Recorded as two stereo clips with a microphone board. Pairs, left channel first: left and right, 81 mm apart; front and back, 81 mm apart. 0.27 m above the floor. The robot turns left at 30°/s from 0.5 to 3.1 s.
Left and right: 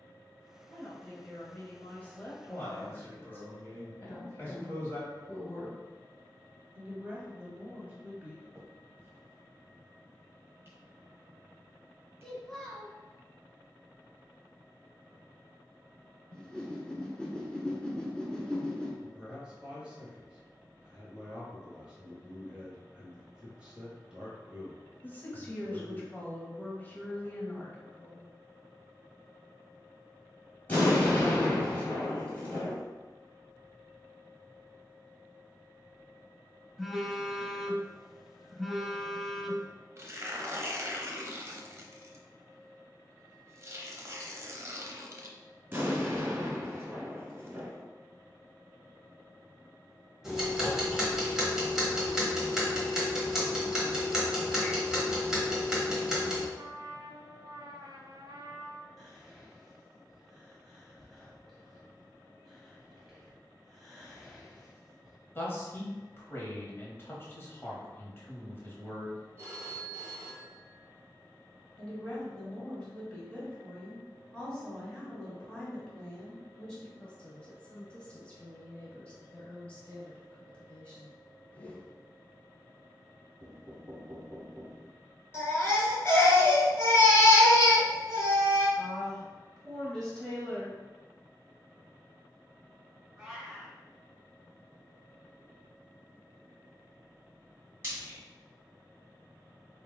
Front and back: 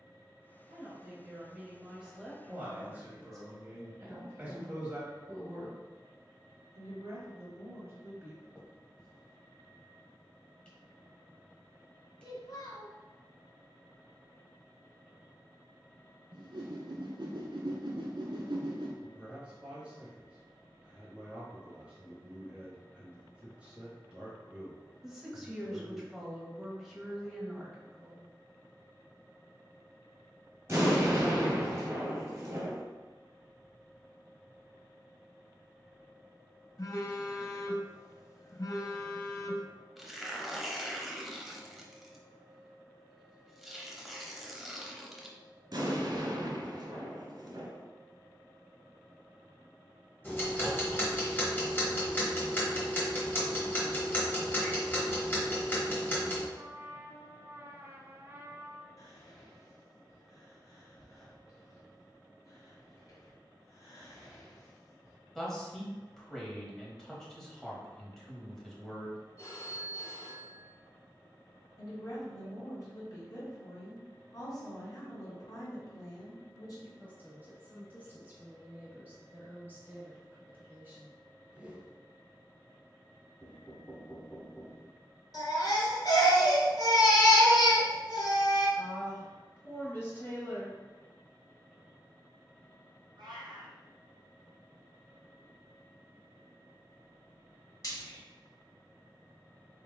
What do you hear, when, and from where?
0.7 s a woman speaking: 155° left, 1.1 m; by 3.5 s 85° left, 1.1 m
2.5 s a man speaking: 140° left, 1.5 m; by 5.0 s 120° left, 1.5 m
4.0 s a woman speaking: 120° left, 1.8 m
6.8 s a woman speaking: 150° right, 1.6 m
8.6 s a finger snap: 60° right, 1.4 m
12.2 s a child speaking: 10° left, 1.2 m
16.3 s a whoosh: 170° left, 1.0 m
19.0 s a man speaking: 135° right, 1.3 m
25.0 s a woman speaking: 100° left, 0.9 m
30.7 s an explosion: 150° left, 1.8 m
36.8 s a phone buzzing: 5° right, 0.6 m
40.0 s tearing paper: 90° right, 0.6 m
45.7 s an explosion: 150° right, 1.0 m
50.2 s ticking: 15° right, 1.4 m
56.6 s a trumpet: 125° right, 0.6 m
59.0 s whispering: straight ahead, 1.6 m
65.3 s a man speaking: 80° left, 1.1 m
69.4 s a phone ringing: 35° right, 1.6 m
71.8 s a woman speaking: 15° left, 2.0 m
77.0 s a woman speaking: 145° left, 1.6 m
81.5 s a whoosh: 125° left, 0.7 m
83.4 s knocking: 70° right, 0.8 m
85.3 s a baby crying: 30° left, 1.2 m
88.8 s a woman speaking: 20° left, 1.7 m
93.2 s a cat meowing: 175° right, 1.3 m
97.8 s frying: 30° right, 1.9 m